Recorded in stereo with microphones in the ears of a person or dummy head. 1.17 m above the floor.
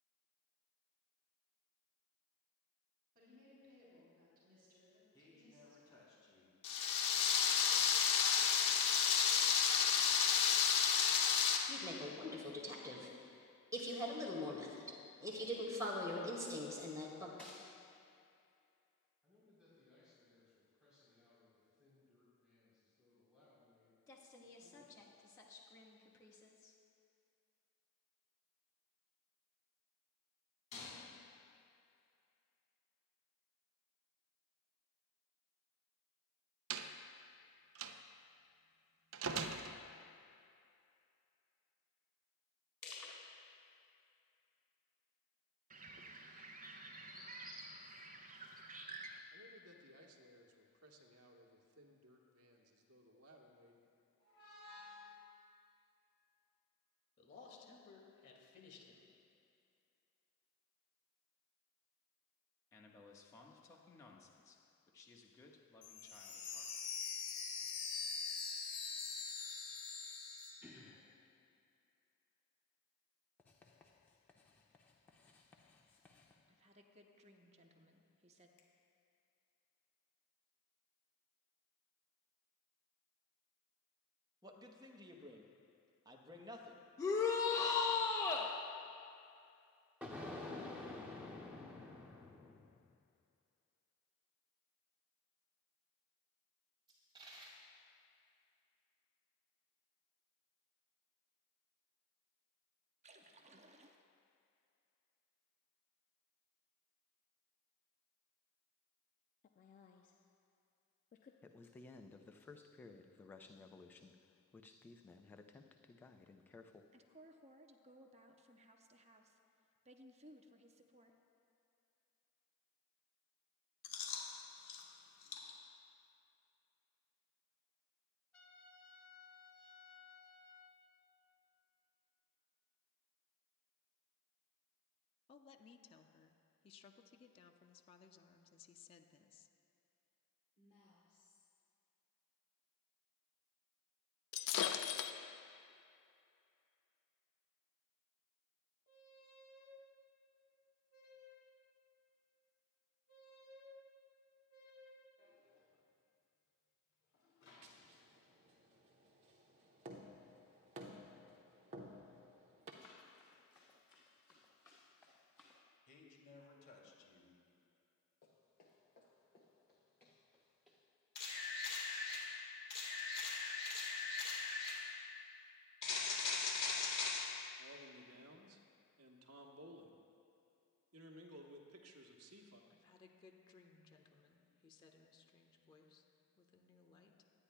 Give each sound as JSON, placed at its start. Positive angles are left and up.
{"t": 3.1, "sound": "a woman speaking", "side_deg": -45, "distance_m": 3.0}
{"t": 5.1, "sound": "a man speaking", "side_deg": 20, "distance_m": 3.0}
{"t": 6.6, "sound": "a drill", "side_deg": 35, "distance_m": 1.3}
{"t": 11.7, "sound": "a woman speaking", "side_deg": -15, "distance_m": 1.9}
{"t": 17.4, "sound": "a gunshot", "side_deg": 0, "distance_m": 1.3}
{"t": 19.2, "sound": "a man speaking", "side_deg": 0, "distance_m": 4.0}
{"t": 24.1, "sound": "a woman speaking", "side_deg": 15, "distance_m": 1.5}
{"t": 30.7, "sound": "a gunshot", "side_deg": 40, "distance_m": 4.0}
{"t": 36.7, "sound": "a door slam", "side_deg": -70, "distance_m": 0.6}
{"t": 42.8, "sound": "crushing", "side_deg": 20, "distance_m": 3.5}
{"t": 45.7, "sound": "a bird", "side_deg": -35, "distance_m": 0.6}
{"t": 49.3, "sound": "a man speaking", "side_deg": -75, "distance_m": 1.3}
{"t": 54.2, "sound": "a squeak", "side_deg": 30, "distance_m": 4.0}
{"t": 57.2, "sound": "a man speaking", "side_deg": 45, "distance_m": 2.0}
{"t": 62.7, "sound": "a man speaking", "side_deg": 15, "distance_m": 1.3}
{"t": 65.8, "sound": "a chime", "side_deg": 55, "distance_m": 3.0}
{"t": 70.6, "sound": "throat clearing", "side_deg": -5, "distance_m": 2.0}
{"t": 73.4, "sound": "writing", "side_deg": 15, "distance_m": 1.0}
{"t": 76.5, "sound": "a woman speaking", "side_deg": -30, "distance_m": 1.0}
{"t": 78.6, "sound": "a finger snap", "side_deg": 65, "distance_m": 1.8}
{"t": 84.4, "sound": "a man speaking", "side_deg": -25, "distance_m": 1.0}
{"t": 87.0, "sound": "a shout", "side_deg": 15, "distance_m": 0.7}
{"t": 90.0, "sound": "an explosion", "side_deg": -10, "distance_m": 1.1}
{"t": 96.9, "sound": "a dropped coin", "side_deg": -25, "distance_m": 2.0}
{"t": 103.0, "sound": "a splash", "side_deg": -30, "distance_m": 0.6}
{"t": 109.4, "sound": "a woman speaking", "side_deg": 45, "distance_m": 0.6}
{"t": 111.4, "sound": "a man speaking", "side_deg": 15, "distance_m": 0.6}
{"t": 116.9, "sound": "a woman speaking", "side_deg": -30, "distance_m": 0.7}
{"t": 123.8, "sound": "chewing", "side_deg": 55, "distance_m": 1.9}
{"t": 128.3, "sound": "a trumpet", "side_deg": 5, "distance_m": 1.7}
{"t": 135.3, "sound": "a woman speaking", "side_deg": 30, "distance_m": 0.7}
{"t": 140.6, "sound": "a woman speaking", "side_deg": 40, "distance_m": 3.0}
{"t": 144.3, "sound": "breaking glass", "side_deg": 65, "distance_m": 0.7}
{"t": 148.9, "sound": "a squeak", "side_deg": 50, "distance_m": 4.5}
{"t": 155.2, "sound": "a drawer", "side_deg": 65, "distance_m": 4.5}
{"t": 157.6, "sound": "tapping", "side_deg": -35, "distance_m": 0.9}
{"t": 162.8, "sound": "running footsteps", "side_deg": 30, "distance_m": 3.5}
{"t": 165.9, "sound": "a man speaking", "side_deg": 50, "distance_m": 2.5}
{"t": 168.2, "sound": "footsteps", "side_deg": 45, "distance_m": 1.5}
{"t": 171.2, "sound": "a camera shutter", "side_deg": 35, "distance_m": 3.0}
{"t": 177.6, "sound": "a man speaking", "side_deg": -75, "distance_m": 1.2}
{"t": 182.7, "sound": "a woman speaking", "side_deg": 25, "distance_m": 1.1}